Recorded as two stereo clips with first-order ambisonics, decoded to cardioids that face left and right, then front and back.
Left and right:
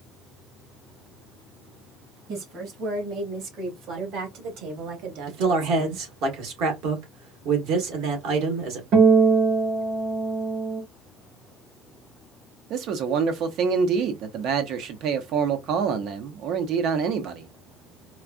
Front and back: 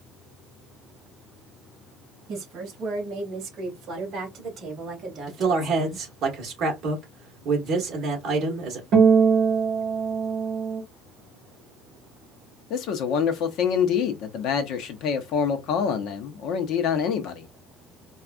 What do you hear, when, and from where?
2.3 s a woman speaking: 135° right, 2.5 m; by 6.1 s 90° right, 1.2 m
5.3 s a man speaking: 125° right, 1.5 m
8.9 s a guitar: 135° right, 3.5 m
12.7 s a man speaking: 45° right, 0.8 m